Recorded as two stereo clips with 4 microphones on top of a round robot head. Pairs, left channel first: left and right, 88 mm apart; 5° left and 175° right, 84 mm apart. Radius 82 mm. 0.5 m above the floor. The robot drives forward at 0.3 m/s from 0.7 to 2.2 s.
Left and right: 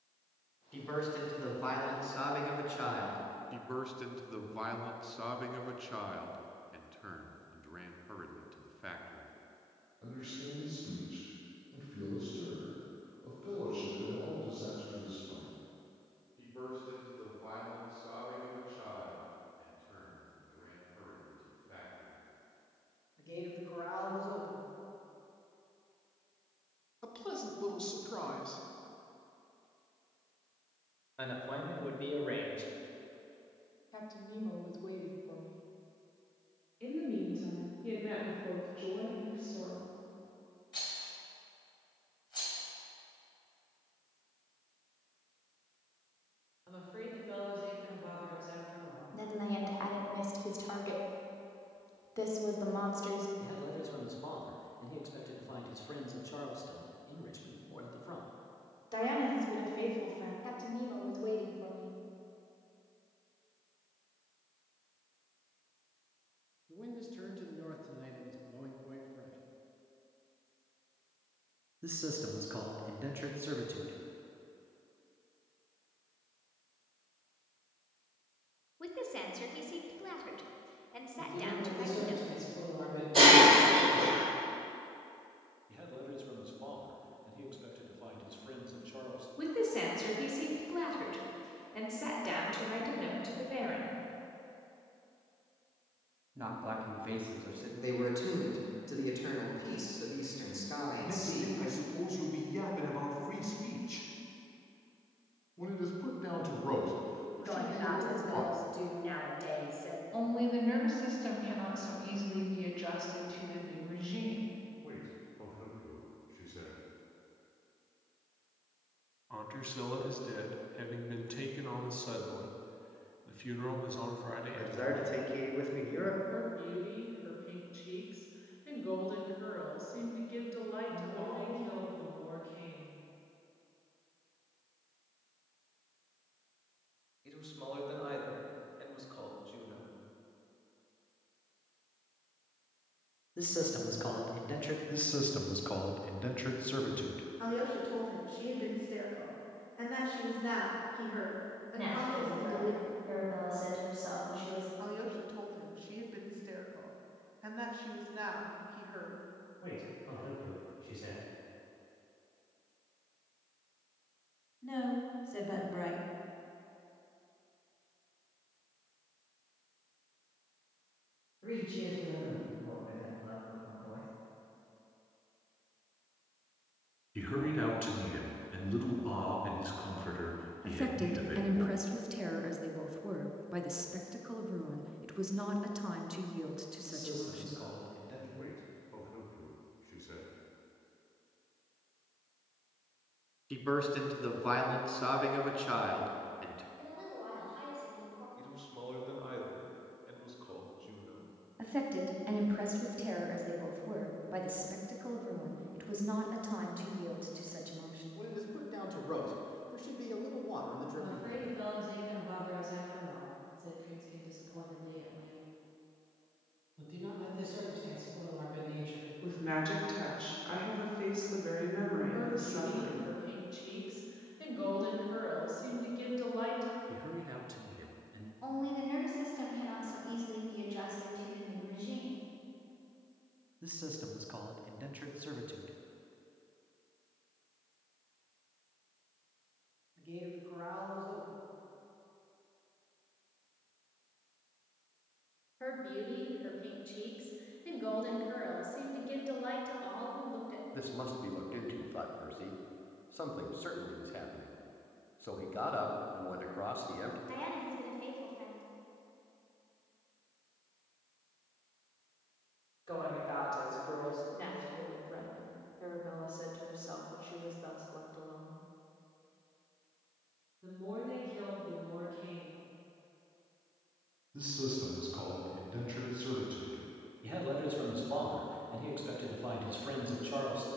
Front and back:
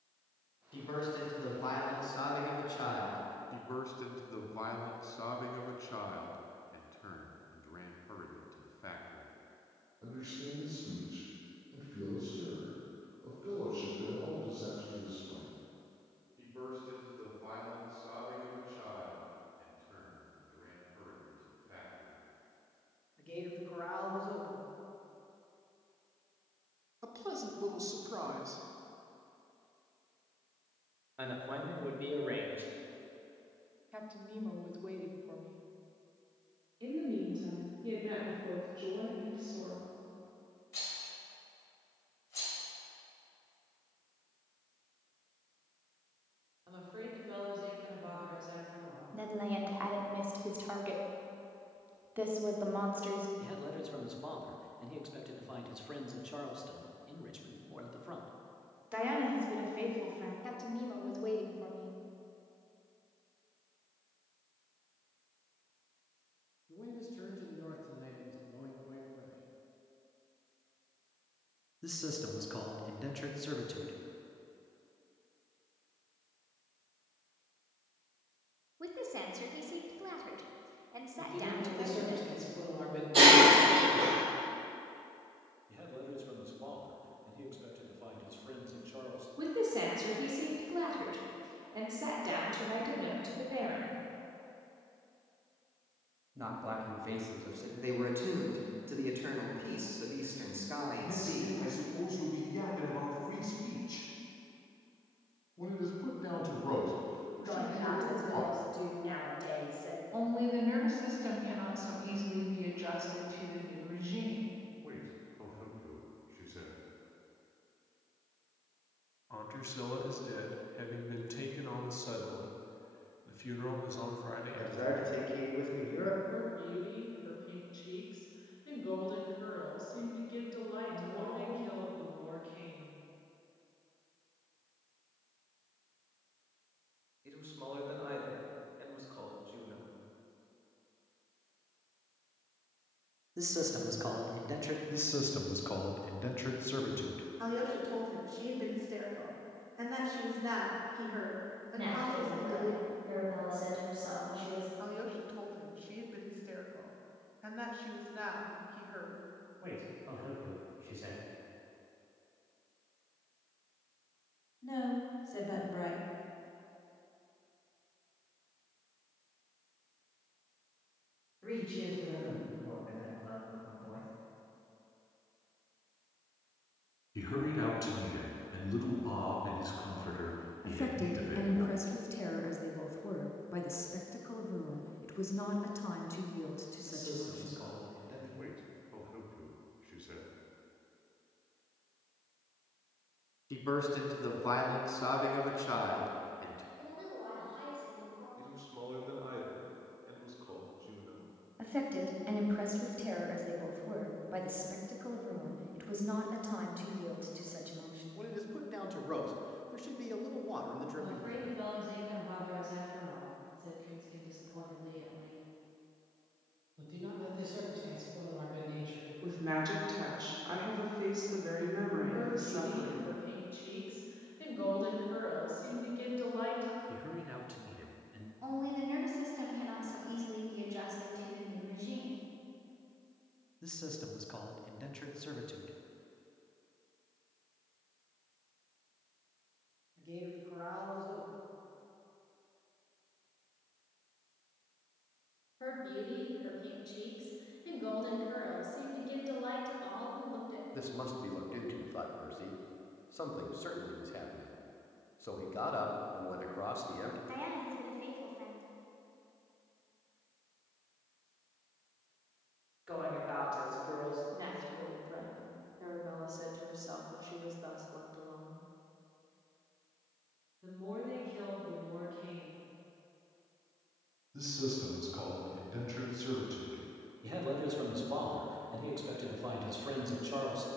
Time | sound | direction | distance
0.7 | a man speaking | 25° left | 1.8 m
3.5 | a man speaking | straight ahead | 0.8 m
10.0 | a man speaking | straight behind | 1.5 m
16.4 | a man speaking | 145° left | 1.8 m
23.2 | a man speaking | 75° left | 1.4 m
27.0 | a woman speaking | 165° left | 0.8 m
31.2 | a man speaking | 145° left | 1.0 m
33.9 | a woman speaking | 115° left | 1.0 m
36.8 | a woman speaking | 170° left | 1.3 m
40.7 | a rattle | 55° left | 2 m
46.7 | a woman speaking | 165° left | 1.7 m
49.1 | a woman speaking | 125° left | 1.0 m
53.4 | a man speaking | 105° left | 0.8 m
58.9 | a woman speaking | 115° left | 1.3 m
60.4 | a woman speaking | 90° left | 1.4 m
66.7 | a man speaking | 5° left | 1.0 m
71.8 | a man speaking | 85° right | 0.9 m
78.8 | a woman speaking | 170° left | 0.9 m
81.2 | a man speaking | 90° left | 1.4 m
83.1 | breaking glass | straight behind | 1.3 m
85.7 | a man speaking | 160° right | 1.2 m
89.4 | a woman speaking | 175° left | 1.0 m
96.3 | a man speaking | 150° right | 1.0 m
97.8 | a man speaking | 130° left | 1.2 m
101.0 | a man speaking | 35° left | 1.6 m
105.6 | a man speaking | 40° left | 1.6 m
107.5 | a woman speaking | 35° left | 2 m
110.1 | a woman speaking | 170° left | 1.5 m
114.8 | a man speaking | 135° left | 1.6 m
119.3 | a man speaking | 25° left | 0.9 m
124.5 | a man speaking | 25° left | 1.5 m
126.3 | a woman speaking | 35° left | 2 m
130.9 | a woman speaking | 125° left | 1.3 m
137.2 | a man speaking | 170° left | 1.2 m
143.4 | a man speaking | 155° left | 0.8 m
144.9 | a man speaking | 35° left | 0.7 m
147.4 | a woman speaking | 155° left | 1.7 m
151.7 | a woman speaking | straight behind | 1.9 m
154.8 | a woman speaking | 135° right | 0.9 m
159.6 | a man speaking | 130° left | 2 m
164.6 | a woman speaking | 35° left | 1.4 m
171.4 | a man speaking | 85° left | 2.0 m
177.2 | a man speaking | 30° left | 1.5 m
180.6 | a woman speaking | 10° right | 0.8 m
186.8 | a man speaking | 170° left | 1.3 m
188.4 | a man speaking | 120° left | 1.2 m
193.5 | a man speaking | 15° left | 1.0 m
196.8 | a woman speaking | 175° right | 2 m
198.4 | a man speaking | 175° right | 0.8 m
201.6 | a woman speaking | 135° right | 0.9 m
208.2 | a man speaking | 100° left | 1.1 m
211.0 | a woman speaking | 145° right | 2 m
216.8 | a man speaking | 160° right | 1.9 m
219.2 | a woman speaking | 170° left | 1.3 m
222.1 | a woman speaking | 65° left | 2 m
226.9 | a man speaking | 115° right | 0.9 m
228.4 | a woman speaking | 145° left | 1.8 m
233.6 | a man speaking | 60° right | 0.6 m
240.0 | a man speaking | 150° right | 1.3 m
245.6 | a woman speaking | 30° left | 2 m
250.7 | a man speaking | 40° left | 0.9 m
257.3 | a woman speaking | 150° left | 1.2 m
262.9 | a woman speaking | 110° left | 2 m
264.3 | a woman speaking | 150° left | 1.1 m
270.6 | a woman speaking | 140° right | 1.3 m
274.3 | a man speaking | 155° right | 1.6 m
277.2 | a man speaking | 155° right | 1.1 m